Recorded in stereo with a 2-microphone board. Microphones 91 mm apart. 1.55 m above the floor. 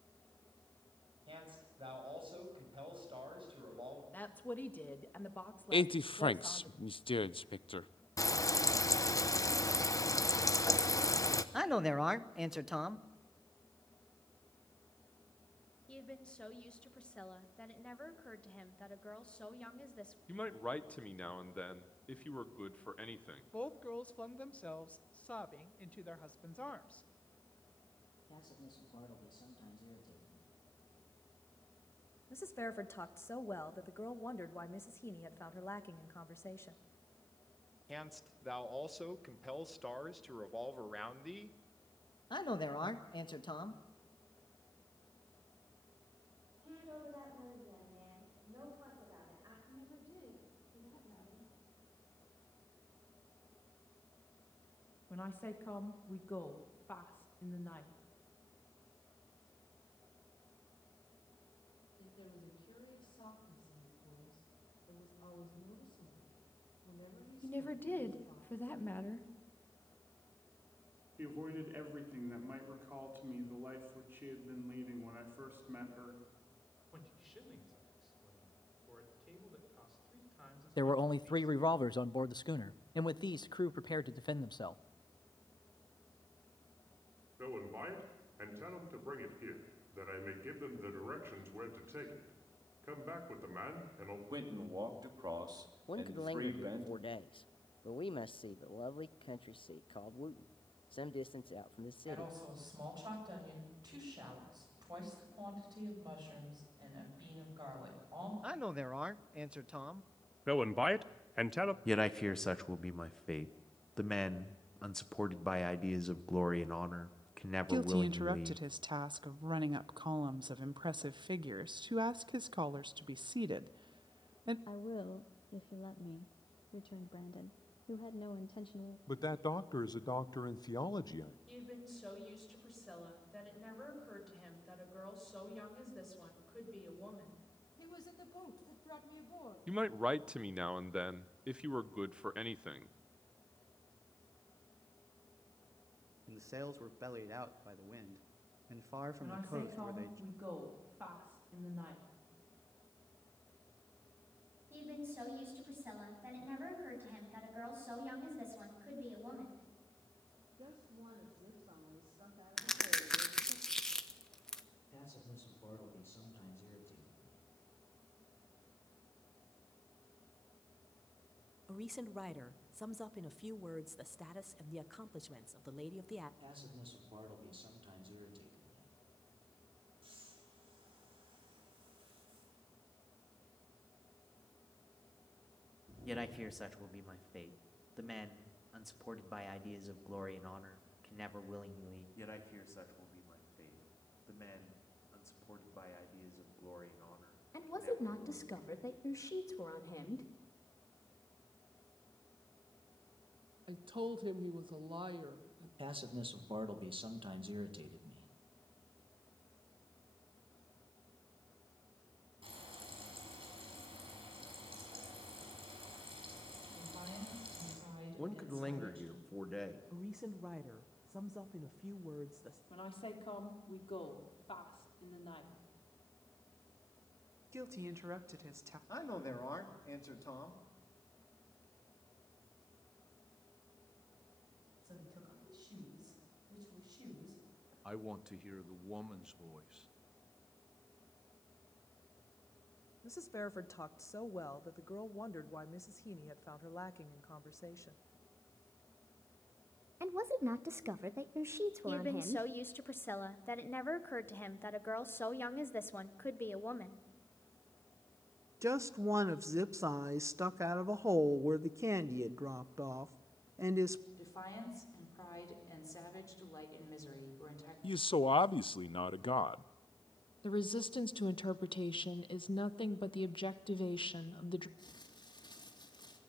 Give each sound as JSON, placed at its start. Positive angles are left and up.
{"t": 1.3, "sound": "a man speaking", "side_deg": -65, "distance_m": 7.5}
{"t": 4.1, "sound": "a woman speaking", "side_deg": 20, "distance_m": 2.0}
{"t": 5.7, "sound": "a man speaking", "side_deg": 70, "distance_m": 0.6}
{"t": 8.2, "sound": "frying", "side_deg": 35, "distance_m": 0.9}
{"t": 11.5, "sound": "a man speaking", "side_deg": -5, "distance_m": 0.9}
{"t": 15.9, "sound": "a woman speaking", "side_deg": 10, "distance_m": 1.7}
{"t": 20.3, "sound": "a man speaking", "side_deg": 15, "distance_m": 1.2}
{"t": 23.5, "sound": "a woman speaking", "side_deg": 15, "distance_m": 1.0}
{"t": 28.3, "sound": "a man speaking", "side_deg": 55, "distance_m": 3.0}
{"t": 32.3, "sound": "a woman speaking", "side_deg": 30, "distance_m": 1.5}
{"t": 37.9, "sound": "a man speaking", "side_deg": 0, "distance_m": 1.3}
{"t": 42.3, "sound": "a man speaking", "side_deg": 55, "distance_m": 1.3}
{"t": 46.6, "sound": "a woman speaking", "side_deg": -40, "distance_m": 8.0}
{"t": 49.6, "sound": "a woman speaking", "side_deg": 30, "distance_m": 5.5}
{"t": 55.1, "sound": "a woman speaking", "side_deg": 20, "distance_m": 1.9}
{"t": 62.0, "sound": "a woman speaking", "side_deg": 65, "distance_m": 5.0}
{"t": 67.4, "sound": "a woman speaking", "side_deg": 20, "distance_m": 1.9}
{"t": 71.2, "sound": "a man speaking", "side_deg": -25, "distance_m": 4.0}
{"t": 76.9, "sound": "a man speaking", "side_deg": -5, "distance_m": 5.0}
{"t": 80.8, "sound": "a man speaking", "side_deg": 50, "distance_m": 0.6}
{"t": 87.4, "sound": "a man speaking", "side_deg": -25, "distance_m": 4.5}
{"t": 94.3, "sound": "a man speaking", "side_deg": -45, "distance_m": 2.5}
{"t": 95.9, "sound": "a man speaking", "side_deg": 70, "distance_m": 0.6}
{"t": 102.1, "sound": "a woman speaking", "side_deg": -50, "distance_m": 9.5}
{"t": 108.4, "sound": "a man speaking", "side_deg": -10, "distance_m": 0.7}
{"t": 110.5, "sound": "a man speaking", "side_deg": -5, "distance_m": 0.6}
{"t": 111.8, "sound": "a man speaking", "side_deg": 5, "distance_m": 0.8}
{"t": 117.7, "sound": "a woman speaking", "side_deg": -60, "distance_m": 0.6}
{"t": 124.7, "sound": "a woman speaking", "side_deg": 65, "distance_m": 0.6}
{"t": 129.1, "sound": "a man speaking", "side_deg": 45, "distance_m": 0.8}
{"t": 131.5, "sound": "a woman speaking", "side_deg": 0, "distance_m": 7.0}
{"t": 137.8, "sound": "a woman speaking", "side_deg": 45, "distance_m": 2.0}
{"t": 139.7, "sound": "a man speaking", "side_deg": -10, "distance_m": 0.6}
{"t": 146.3, "sound": "a man speaking", "side_deg": -35, "distance_m": 1.0}
{"t": 149.2, "sound": "a woman speaking", "side_deg": -20, "distance_m": 3.5}
{"t": 154.7, "sound": "a woman speaking", "side_deg": -25, "distance_m": 9.5}
{"t": 160.6, "sound": "a woman speaking", "side_deg": -65, "distance_m": 3.0}
{"t": 162.6, "sound": "a crack", "side_deg": 5, "distance_m": 1.2}
{"t": 164.9, "sound": "a man speaking", "side_deg": 25, "distance_m": 4.5}
{"t": 171.7, "sound": "a woman speaking", "side_deg": 0, "distance_m": 0.9}
{"t": 176.4, "sound": "a man speaking", "side_deg": -75, "distance_m": 4.5}
{"t": 180.0, "sound": "breathing", "side_deg": -80, "distance_m": 4.0}
{"t": 186.1, "sound": "a man speaking", "side_deg": 0, "distance_m": 2.0}
{"t": 192.2, "sound": "a man speaking", "side_deg": 30, "distance_m": 3.0}
{"t": 197.5, "sound": "a woman speaking", "side_deg": 35, "distance_m": 2.5}
{"t": 203.7, "sound": "a woman speaking", "side_deg": -65, "distance_m": 1.6}
{"t": 205.8, "sound": "a man speaking", "side_deg": -70, "distance_m": 1.9}
{"t": 212.4, "sound": "frying", "side_deg": -80, "distance_m": 6.0}
{"t": 216.8, "sound": "a woman speaking", "side_deg": -80, "distance_m": 6.5}
{"t": 218.2, "sound": "a man speaking", "side_deg": 5, "distance_m": 1.4}
{"t": 219.9, "sound": "a woman speaking", "side_deg": -5, "distance_m": 0.9}
{"t": 222.7, "sound": "a woman speaking", "side_deg": 80, "distance_m": 3.5}
{"t": 227.5, "sound": "a woman speaking", "side_deg": -30, "distance_m": 1.7}
{"t": 228.9, "sound": "a man speaking", "side_deg": 35, "distance_m": 2.5}
{"t": 234.8, "sound": "a woman speaking", "side_deg": -50, "distance_m": 8.5}
{"t": 237.8, "sound": "a man speaking", "side_deg": -5, "distance_m": 0.9}
{"t": 243.0, "sound": "a woman speaking", "side_deg": 35, "distance_m": 0.9}
{"t": 250.0, "sound": "a woman speaking", "side_deg": -30, "distance_m": 0.7}
{"t": 251.9, "sound": "a woman speaking", "side_deg": 25, "distance_m": 1.1}
{"t": 258.6, "sound": "a woman speaking", "side_deg": -30, "distance_m": 0.8}
{"t": 264.2, "sound": "a woman speaking", "side_deg": 35, "distance_m": 4.5}
{"t": 267.8, "sound": "a man speaking", "side_deg": 70, "distance_m": 0.5}
{"t": 270.4, "sound": "a woman speaking", "side_deg": 65, "distance_m": 1.1}
{"t": 274.8, "sound": "crumpling", "side_deg": 55, "distance_m": 3.5}